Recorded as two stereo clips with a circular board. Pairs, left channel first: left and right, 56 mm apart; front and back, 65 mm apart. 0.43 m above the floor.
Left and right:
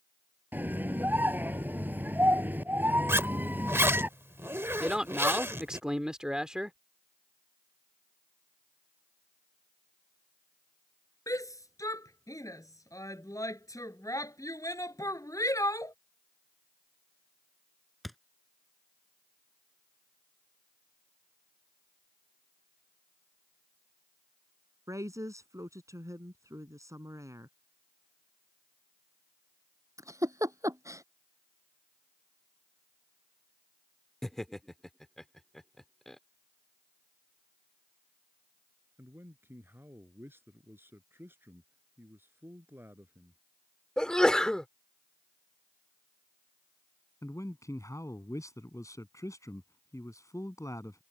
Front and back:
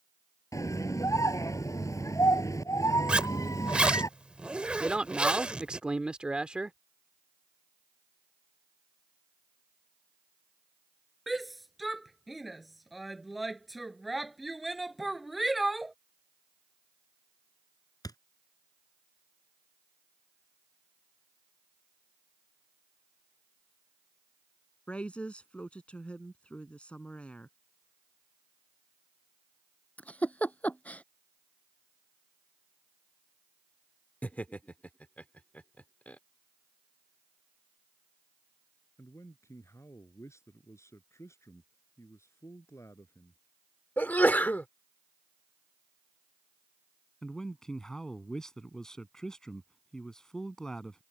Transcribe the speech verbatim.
"You don't know?" exclaimed Mister Asher. "Mister Penis, I'd like to wrap you in a burrito." Phrases floated to him through the summer air. And when King Howell wist that it was Sir Tristram, he was full glad of him. And when King Howell wist that it was Sir Tristram, he was full glad of him.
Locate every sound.
0.5 s a scream: 35° right
3.1 s a zipper: 110° right
4.8 s a man speaking: 140° right
11.3 s a shout: 90° left
18.0 s a thud: straight ahead
24.9 s a woman speaking: 70° right
30.0 s a giggle: 70° right
34.2 s laughter: 15° left
39.0 s a man speaking: 40° right
44.0 s a sneeze: 25° left
47.2 s a man speaking: 80° left